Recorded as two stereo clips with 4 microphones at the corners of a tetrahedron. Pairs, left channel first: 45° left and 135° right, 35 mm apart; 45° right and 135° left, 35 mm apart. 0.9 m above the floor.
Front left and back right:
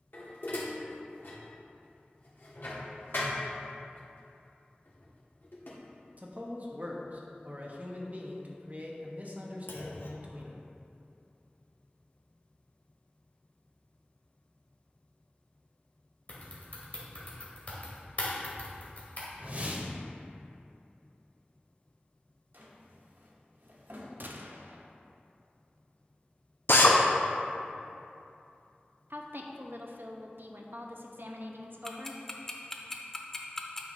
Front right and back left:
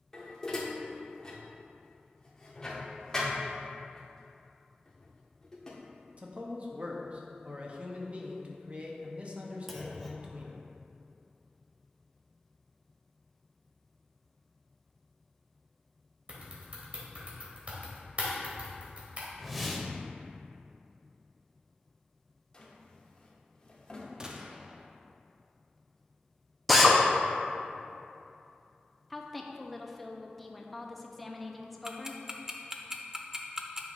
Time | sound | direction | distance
0.1 | dishes clattering | 25° left | 1.4 m
6.2 | a man speaking | straight behind | 0.8 m
9.7 | a clunk | 40° left | 0.6 m
16.3 | typing on a keyboard | 85° left | 1.4 m
19.4 | a whoosh | 145° right | 0.7 m
22.5 | a drawer | 115° right | 1.0 m
24.2 | a gunshot | 160° right | 0.6 m
26.7 | a drill | 45° left | 0.7 m
29.1 | a woman speaking | 135° right | 0.7 m
31.9 | ticking | 95° left | 0.5 m